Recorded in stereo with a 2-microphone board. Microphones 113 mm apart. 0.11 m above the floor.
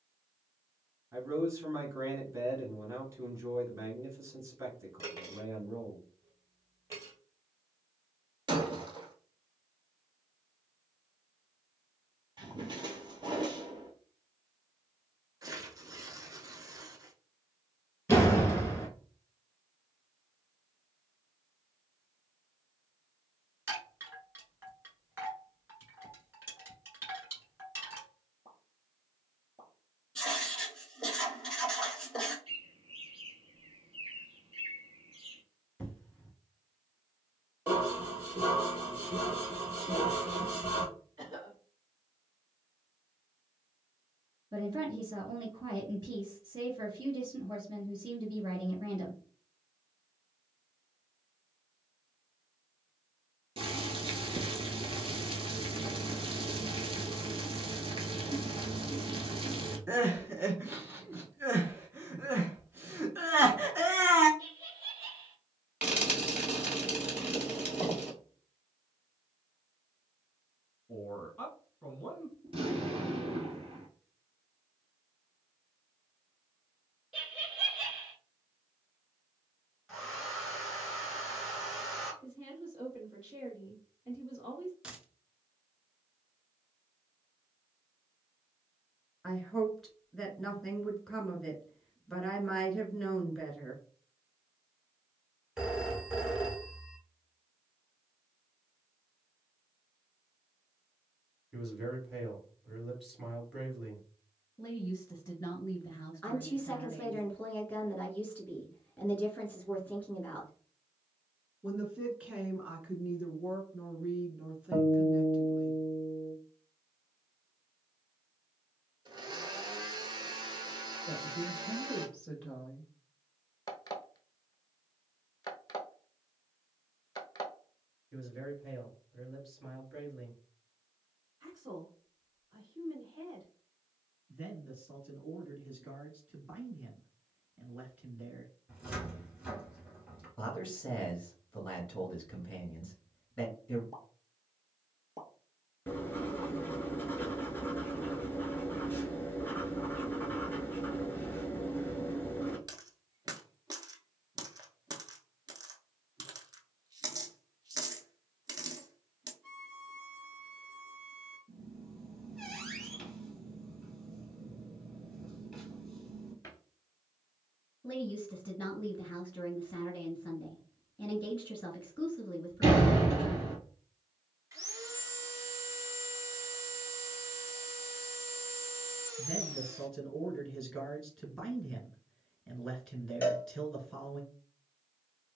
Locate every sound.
1.1 s a man speaking: 25° right (ahead or behind), 1.3 m
5.0 s cutlery clinking: 30° right (ahead or behind), 1.6 m
8.5 s breaking glass: 45° right (ahead or behind), 0.8 m
12.4 s a splash: 45° right (ahead or behind), 0.6 m
15.4 s tearing paper: 30° right (ahead or behind), 0.6 m
18.1 s a door slam: 25° left (ahead or behind), 0.8 m
23.7 s a chime: 20° right (ahead or behind), 1.5 m
28.4 s a pop: 40° right (ahead or behind), 1.0 m
30.1 s writing: 5° left (ahead or behind), 0.8 m
32.5 s a bird: 60° right (ahead or behind), 0.6 m
35.8 s an explosion: 15° left (ahead or behind), 1.2 m
37.7 s dishes clattering: 20° right (ahead or behind), 1.6 m
41.2 s a cough: 35° right (ahead or behind), 1.5 m
44.5 s a woman speaking: 35° right (ahead or behind), 1.8 m
53.6 s boiling: 55° right (ahead or behind), 0.8 m
59.9 s crying: 20° right (ahead or behind), 0.9 m
64.4 s laughter: 30° right (ahead or behind), 1.5 m
65.8 s frying: 15° right (ahead or behind), 1.3 m
70.9 s a man speaking: 10° left (ahead or behind), 1.5 m
72.4 s an explosion: 50° right (ahead or behind), 1.4 m
77.1 s laughter: 5° right (ahead or behind), 1.7 m
79.9 s a hair dryer: 5° left (ahead or behind), 1.3 m
82.2 s a woman speaking: 20° right (ahead or behind), 1.6 m
84.8 s a dropped coin: 10° right (ahead or behind), 0.7 m
89.2 s a woman speaking: 5° left (ahead or behind), 1.2 m
95.6 s a phone ringing: 5° right (ahead or behind), 0.8 m
101.5 s a man speaking: centre (ahead or behind), 1.8 m
104.6 s a woman speaking: 25° left (ahead or behind), 1.8 m
106.2 s a woman speaking: 15° left (ahead or behind), 1.5 m
111.6 s a woman speaking: 10° right (ahead or behind), 1.1 m
114.7 s a guitar: centre (ahead or behind), 1.1 m
119.0 s a blender: 40° right (ahead or behind), 0.7 m
121.1 s a woman speaking: 10° left (ahead or behind), 1.1 m
123.7 s an alarm clock: 35° left (ahead or behind), 0.6 m
128.1 s a man speaking: 5° right (ahead or behind), 1.9 m
131.4 s a woman speaking: 35° right (ahead or behind), 1.6 m
134.3 s a man speaking: 15° right (ahead or behind), 1.3 m
138.7 s a cupboard door: 10° right (ahead or behind), 1.6 m
140.4 s a man speaking: 10° left (ahead or behind), 1.8 m
143.9 s a pop: 35° right (ahead or behind), 0.7 m
145.9 s writing: 20° left (ahead or behind), 0.5 m
152.7 s a dropped coin: 35° right (ahead or behind), 0.5 m
159.4 s a violin: 15° right (ahead or behind), 1.8 m
161.5 s a squeak: centre (ahead or behind), 1.4 m
166.4 s a cupboard door: 25° left (ahead or behind), 0.7 m
167.8 s a woman speaking: 20° left (ahead or behind), 1.1 m
172.6 s a door slam: 30° right (ahead or behind), 1.8 m
174.5 s sawing: 30° right (ahead or behind), 0.7 m
179.2 s a man speaking: 5° left (ahead or behind), 1.2 m
183.2 s a cowbell: 15° left (ahead or behind), 0.6 m